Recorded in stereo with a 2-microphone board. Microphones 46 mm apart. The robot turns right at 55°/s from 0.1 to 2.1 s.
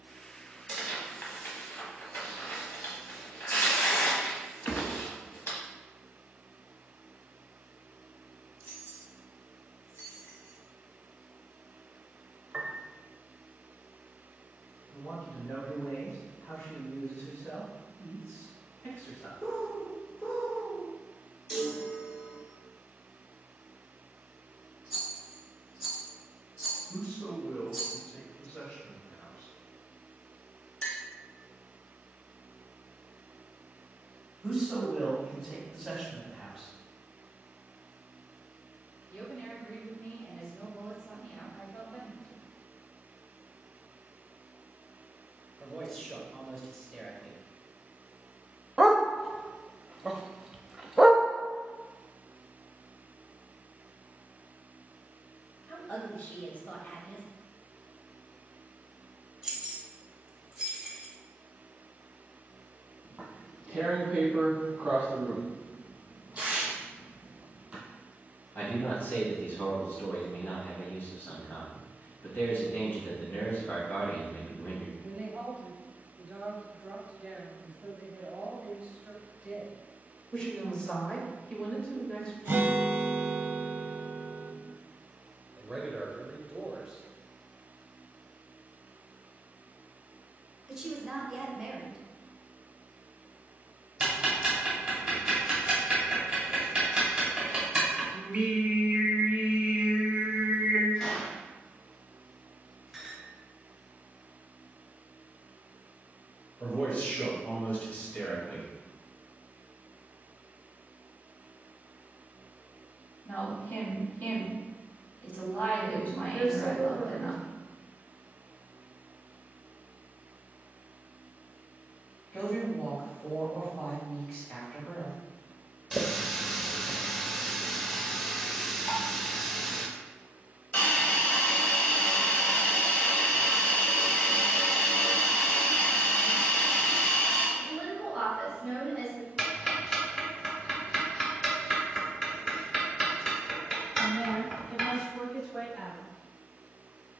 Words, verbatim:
I want you to note her ways, how she amuses herself, eats, exercises. Whoso will may take possession of the house. Whoso will can take possession of the house. The open air agreed with me, and as no bullets let me out, I felt Bedington. Her voice shook almost hysterically. How ugly she is, thought Agnes. Tearing paper across the room. I do not say that these horrible stories may not have a use of some kind, but there is a danger that the nerves of our guardians may be rendered. When they halted, the dogs dropped down as though they had all been struck dead. Pushing them aside, he went into the next room. And right at our very doors. But she was not yet married. Her voice shook almost hysterically. No, him, him. It's a lie that it was my anger I loved enough. Children walk four or five weeks after birth. Office known as the and there it must work its way out.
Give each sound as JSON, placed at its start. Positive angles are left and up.
{"t": 0.7, "sound": "tearing paper", "side_deg": 25, "distance_m": 1.2}
{"t": 4.7, "sound": "a gunshot", "side_deg": 50, "distance_m": 0.7}
{"t": 8.6, "sound": "keys jangling", "side_deg": 65, "distance_m": 1.4}
{"t": 12.5, "sound": "a piano", "side_deg": -35, "distance_m": 0.7}
{"t": 14.9, "sound": "a man speaking", "side_deg": 60, "distance_m": 2.0}
{"t": 19.4, "sound": "a bird", "side_deg": 20, "distance_m": 1.5}
{"t": 21.5, "sound": "a chime", "side_deg": -5, "distance_m": 0.9}
{"t": 24.9, "sound": "a rattle", "side_deg": -5, "distance_m": 1.2}
{"t": 26.9, "sound": "a man speaking", "side_deg": 40, "distance_m": 1.4}
{"t": 30.8, "sound": "a clink", "side_deg": 40, "distance_m": 0.7}
{"t": 34.4, "sound": "a man speaking", "side_deg": 0, "distance_m": 1.8}
{"t": 39.1, "sound": "a woman speaking", "side_deg": 35, "distance_m": 1.8}
{"t": 45.6, "sound": "a man speaking", "side_deg": 10, "distance_m": 0.9}
{"t": 48.8, "sound": "a dog barking", "side_deg": -10, "distance_m": 0.5}
{"t": 55.7, "sound": "a woman speaking", "side_deg": 40, "distance_m": 1.0}
{"t": 59.4, "sound": "keys jangling", "side_deg": -10, "distance_m": 1.2}
{"t": 63.0, "sound": "tearing paper", "side_deg": -30, "distance_m": 2.0}
{"t": 68.5, "sound": "a man speaking", "side_deg": 55, "distance_m": 1.6}
{"t": 75.0, "sound": "a woman speaking", "side_deg": -25, "distance_m": 1.5}
{"t": 80.3, "sound": "a woman speaking", "side_deg": 25, "distance_m": 0.9}
{"t": 82.5, "sound": "a guitar", "side_deg": -55, "distance_m": 0.7}
{"t": 85.6, "sound": "a man speaking", "side_deg": -20, "distance_m": 1.0}
{"t": 90.7, "sound": "a woman speaking", "side_deg": -15, "distance_m": 0.9}
{"t": 94.0, "sound": "ticking", "side_deg": -20, "distance_m": 1.6}
{"t": 98.1, "sound": "singing", "side_deg": -35, "distance_m": 0.8}
{"t": 101.0, "sound": "a gunshot", "side_deg": 15, "distance_m": 1.8}
{"t": 102.9, "sound": "a clink", "side_deg": -5, "distance_m": 1.7}
{"t": 106.6, "sound": "a man speaking", "side_deg": 40, "distance_m": 1.6}
{"t": 113.2, "sound": "a woman speaking", "side_deg": 50, "distance_m": 2.0}
{"t": 116.3, "sound": "a woman speaking", "side_deg": -10, "distance_m": 1.2}
{"t": 122.3, "sound": "a woman speaking", "side_deg": 40, "distance_m": 1.8}
{"t": 125.9, "sound": "a running tap", "side_deg": 5, "distance_m": 0.6}
{"t": 128.9, "sound": "tapping", "side_deg": 75, "distance_m": 0.7}
{"t": 130.7, "sound": "a hiss", "side_deg": 40, "distance_m": 0.9}
{"t": 137.6, "sound": "a woman speaking", "side_deg": 5, "distance_m": 1.3}
{"t": 139.4, "sound": "ticking", "side_deg": 10, "distance_m": 1.3}
{"t": 144.0, "sound": "a woman speaking", "side_deg": 5, "distance_m": 1.8}